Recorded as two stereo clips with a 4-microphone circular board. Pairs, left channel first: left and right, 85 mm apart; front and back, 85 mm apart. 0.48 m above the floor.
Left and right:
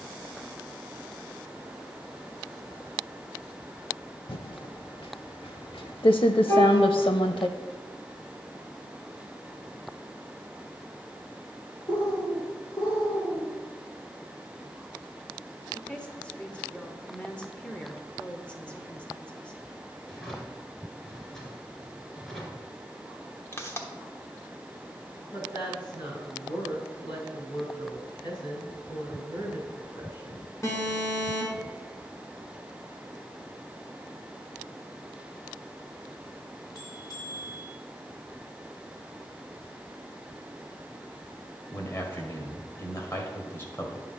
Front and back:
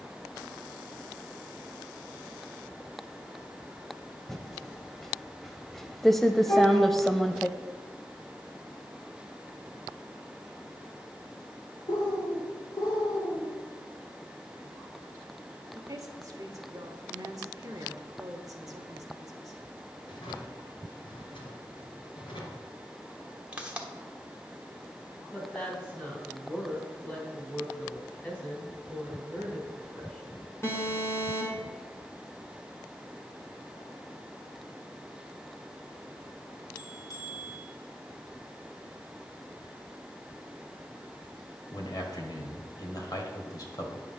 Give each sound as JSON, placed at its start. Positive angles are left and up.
{"t": 4.3, "sound": "typing on a keyboard", "azimuth_deg": 85, "distance_m": 0.5}
{"t": 6.5, "sound": "a piano", "azimuth_deg": 35, "distance_m": 4.5}
{"t": 11.9, "sound": "a bird", "azimuth_deg": 40, "distance_m": 3.0}
{"t": 15.8, "sound": "a woman speaking", "azimuth_deg": 160, "distance_m": 1.0}
{"t": 20.1, "sound": "a drawer", "azimuth_deg": 5, "distance_m": 3.0}
{"t": 23.5, "sound": "a pop", "azimuth_deg": 115, "distance_m": 1.1}
{"t": 25.3, "sound": "a woman speaking", "azimuth_deg": 65, "distance_m": 4.0}
{"t": 30.6, "sound": "an alarm", "azimuth_deg": 45, "distance_m": 2.0}
{"t": 36.8, "sound": "a bell", "azimuth_deg": 45, "distance_m": 4.0}
{"t": 41.7, "sound": "a man speaking", "azimuth_deg": 30, "distance_m": 1.9}